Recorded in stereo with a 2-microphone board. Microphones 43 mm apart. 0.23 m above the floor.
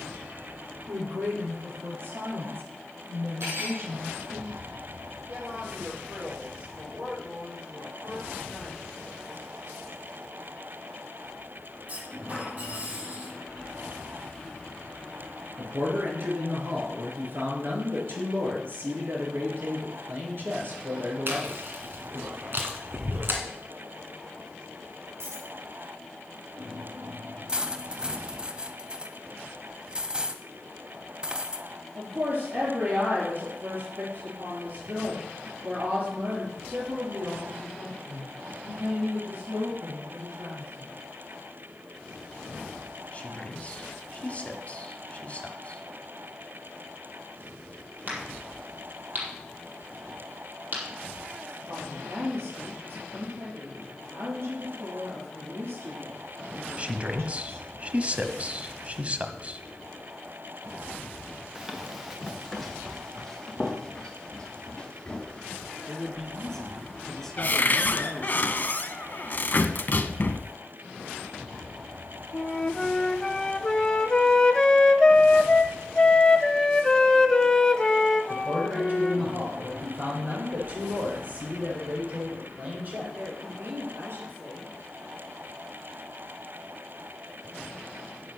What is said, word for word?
We greatly prefer silence and meditation and speech. Get on to your frills, for we're going to our first journey. The porter entered in the hall, where he found none but two lords seated at a great table, playing chess for their delight. Of course, every eye was at first fixed upon this village, where Ozma and several of the officers went, complaining with the slow pace of his master. She drinks, she sips, she sucks. She drinks, she sips, she sucks. It would be easy to discover many other The porter entered in the hall, where he found none but two lords seated at a great table, playing chess. Very convenient, I should say.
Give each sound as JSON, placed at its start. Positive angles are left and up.
{"t": 0.9, "sound": "a woman speaking", "side_deg": -75, "distance_m": 6.0}
{"t": 3.4, "sound": "cutlery clinking", "side_deg": -75, "distance_m": 6.0}
{"t": 5.3, "sound": "a woman speaking", "side_deg": -60, "distance_m": 6.5}
{"t": 11.9, "sound": "a clunk", "side_deg": -40, "distance_m": 7.5}
{"t": 15.6, "sound": "a man speaking", "side_deg": -55, "distance_m": 4.0}
{"t": 21.3, "sound": "chewing", "side_deg": -60, "distance_m": 2.0}
{"t": 25.2, "sound": "a dropped coin", "side_deg": -90, "distance_m": 5.0}
{"t": 27.5, "sound": "cutlery clinking", "side_deg": -25, "distance_m": 0.8}
{"t": 31.9, "sound": "a woman speaking", "side_deg": -50, "distance_m": 5.0}
{"t": 36.6, "sound": "a woman speaking", "side_deg": -45, "distance_m": 5.5}
{"t": 43.1, "sound": "a man speaking", "side_deg": 30, "distance_m": 1.5}
{"t": 48.1, "sound": "a crack", "side_deg": -50, "distance_m": 5.0}
{"t": 51.7, "sound": "a woman speaking", "side_deg": -70, "distance_m": 7.0}
{"t": 56.8, "sound": "a man speaking", "side_deg": -35, "distance_m": 1.0}
{"t": 61.5, "sound": "running footsteps", "side_deg": -10, "distance_m": 1.6}
{"t": 65.9, "sound": "a man speaking", "side_deg": 5, "distance_m": 3.0}
{"t": 67.4, "sound": "a cupboard door", "side_deg": 45, "distance_m": 0.7}
{"t": 72.3, "sound": "a flute", "side_deg": 15, "distance_m": 0.7}
{"t": 78.3, "sound": "a man speaking", "side_deg": -45, "distance_m": 8.0}
{"t": 83.2, "sound": "a woman speaking", "side_deg": -55, "distance_m": 4.5}